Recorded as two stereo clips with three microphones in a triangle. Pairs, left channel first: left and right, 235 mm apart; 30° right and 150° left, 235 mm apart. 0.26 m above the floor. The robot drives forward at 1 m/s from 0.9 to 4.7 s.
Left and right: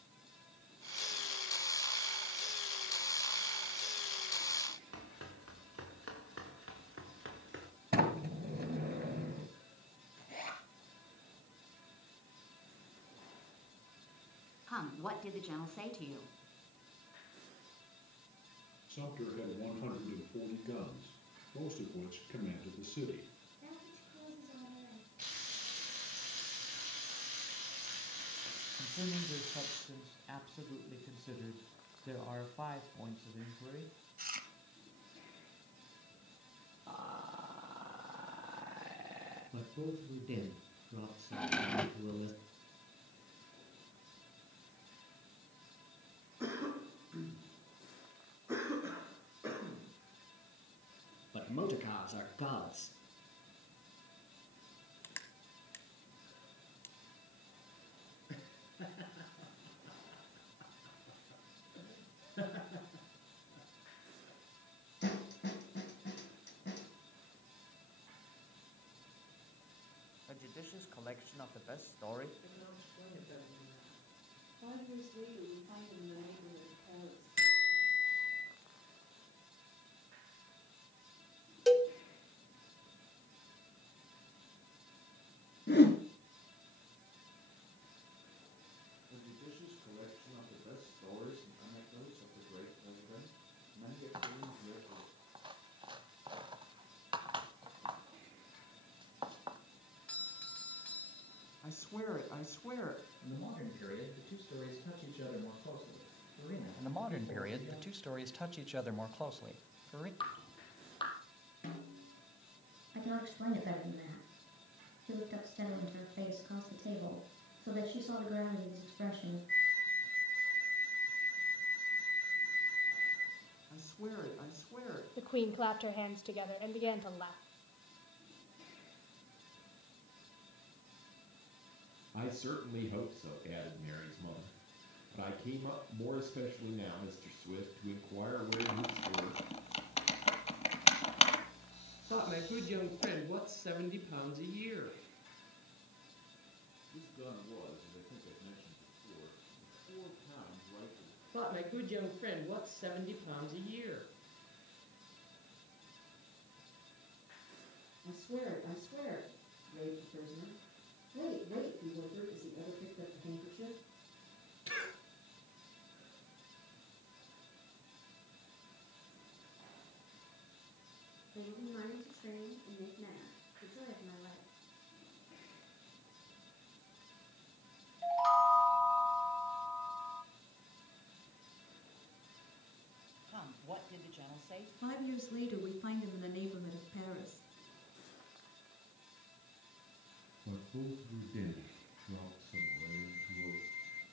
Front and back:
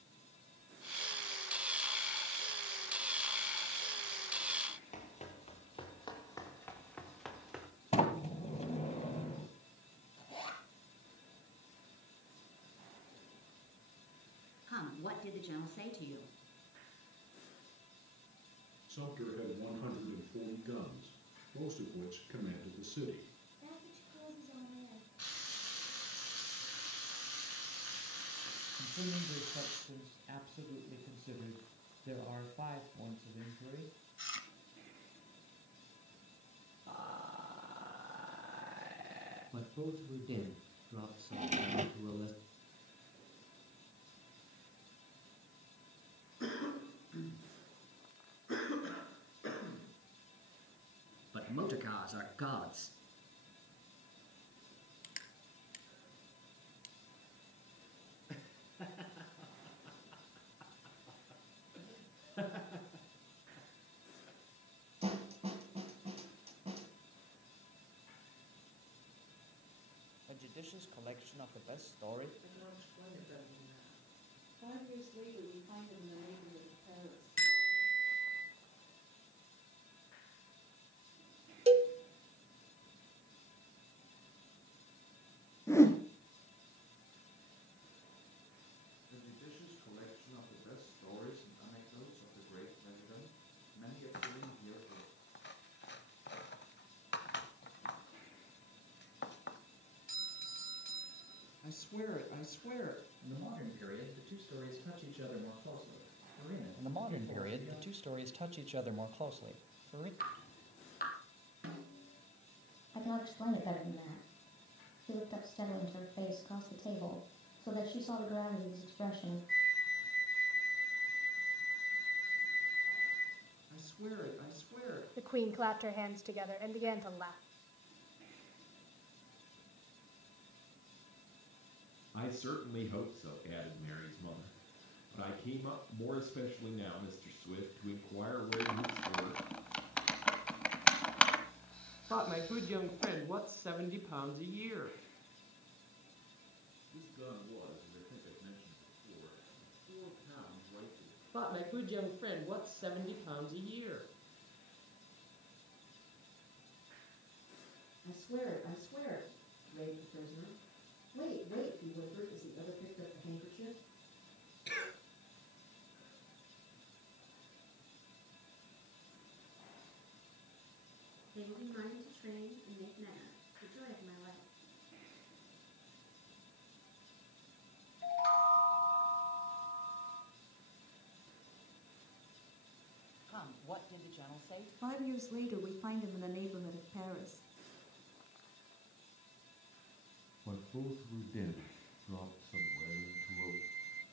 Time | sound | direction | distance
4.9 | running footsteps | 90° right | 3.5 m
7.9 | a sliding door | 80° right | 1.6 m
10.2 | a zipper | 35° left | 3 m
14.7 | a woman speaking | 5° left | 2.5 m
18.9 | a man speaking | 140° left | 5 m
23.6 | a woman speaking | 150° right | 3.5 m
25.2 | frying | 35° right | 5.5 m
28.8 | a man speaking | straight behind | 1.5 m
34.2 | chewing | 45° right | 1.0 m
36.9 | a rattle | 160° right | 7 m
39.5 | a man speaking | 145° right | 2.5 m
41.3 | a drawer | 170° left | 0.8 m
46.4 | a cough | 10° right | 4 m
51.3 | a man speaking | 145° left | 2.5 m
55.0 | crushing | 10° left | 1.2 m
58.3 | laughter | 50° left | 3 m
65.0 | a snare drum | 95° left | 2 m
70.3 | a man speaking | 160° left | 1.2 m
72.4 | a woman speaking | 125° left | 5 m
74.6 | a woman speaking | 145° right | 9 m
77.4 | a bell | 60° right | 9.5 m
81.7 | a cowbell | straight behind | 0.9 m
85.7 | a whoosh | 45° left | 1.5 m
89.1 | a man speaking | 30° right | 3.5 m
94.1 | scissors | 25° right | 0.8 m
100.1 | a doorbell | 170° left | 2.5 m
101.6 | a woman speaking | 10° left | 2.5 m
103.2 | a man speaking | 130° left | 4 m
106.8 | a man speaking | straight behind | 1.1 m
110.2 | dripping | 20° left | 2.5 m
111.6 | a snare drum | 140° left | 4 m
112.9 | a woman speaking | 100° right | 2.5 m
119.5 | a flute | 60° left | 2.5 m
123.7 | a woman speaking | 170° left | 3 m
125.2 | a woman speaking | 100° left | 1.0 m
132.1 | a man speaking | 45° right | 1.8 m
138.5 | typing on a keyboard | 50° left | 1.1 m
142.1 | a woman speaking | 130° right | 2.5 m
146.9 | a man speaking | 150° left | 2.5 m
151.3 | a woman speaking | 140° right | 3 m
158.0 | a woman speaking | 40° right | 4.5 m
164.7 | a cough | 70° right | 3.5 m
171.3 | a woman speaking | 165° left | 3.5 m
178.0 | a chime | straight ahead | 1.2 m
183.3 | a woman speaking | 75° right | 1.5 m
184.8 | a woman speaking | 75° left | 2.5 m
190.4 | a man speaking | 110° right | 2.0 m
192.5 | a flute | 140° left | 0.8 m